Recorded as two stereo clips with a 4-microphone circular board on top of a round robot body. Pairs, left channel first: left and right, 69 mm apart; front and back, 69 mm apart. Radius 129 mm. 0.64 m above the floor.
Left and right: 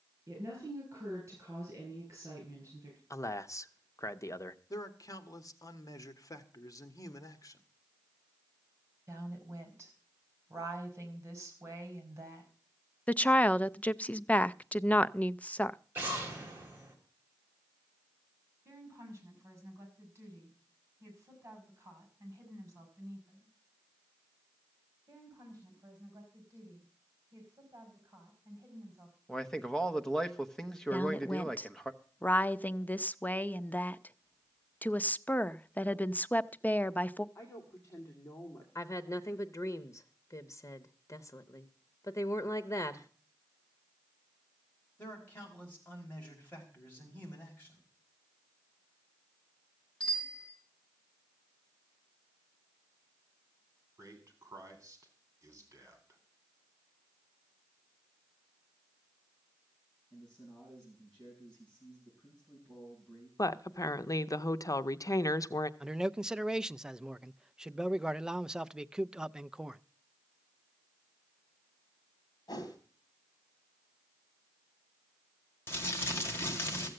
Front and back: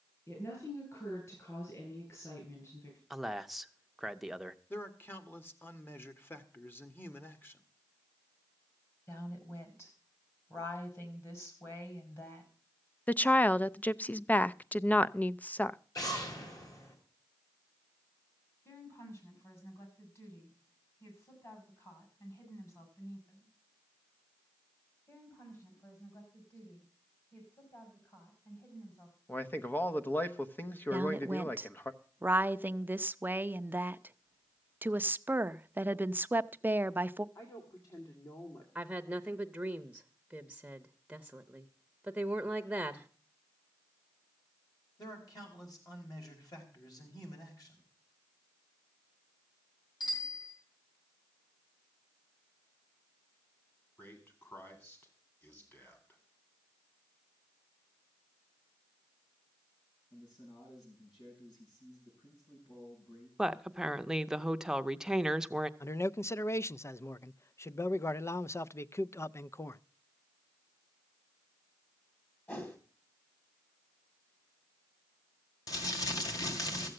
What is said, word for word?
Yet nothing occurred to cause any excitement in Victoria. "Alas," cried the other, "there are countless unmeasured factors in human action." Down it went, writhing this way and that. The child at the gypsy's back did not need sucked. Fearing punishment for his neglected duty, he had slipped out of the cot and hidden himself beneath it. Fearing punishment for his neglected duty, he had slipped out of the cot and hidden himself. When I think of all the delightful things you are going to do, I can hardly. Writhing this way and that, to a spur that had been swept bare by four. I don't pretend to know much. I've had nothing but dreams, Bibbs said desolately, but they weren't like that. There are countless unmeasured factors in human action. Great Christ is dead. But apparently the hotel retainers weren't. Under no consideration, says Morgan, should Beauregard allow himself to be cooped up in Corinth.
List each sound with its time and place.
0.3 s a woman speaking: 45° right, 7 m
3.1 s a man speaking: 95° left, 0.8 m
4.7 s a man speaking: 60° left, 1.4 m
9.1 s a woman speaking: 40° right, 4.5 m
13.1 s a woman speaking: 45° left, 0.5 m
15.9 s an explosion: 30° right, 3 m
18.6 s a woman speaking: 40° right, 7 m
25.1 s a woman speaking: 40° right, 4 m
29.3 s a man speaking: 15° left, 1.2 m
30.9 s a woman speaking: 140° left, 0.6 m
37.4 s a woman speaking: 40° left, 2.5 m
38.8 s a woman speaking: 110° left, 0.9 m
45.0 s a man speaking: 30° left, 5 m
50.0 s a bicycle bell: 10° left, 6.5 m
54.0 s a man speaking: 45° right, 3.5 m
60.1 s a man speaking: 10° left, 7.5 m
63.4 s a woman speaking: 100° left, 0.8 m
65.8 s a man speaking: 15° right, 0.6 m
72.5 s a whoosh: 65° left, 2 m
75.7 s crumpling: 35° left, 2 m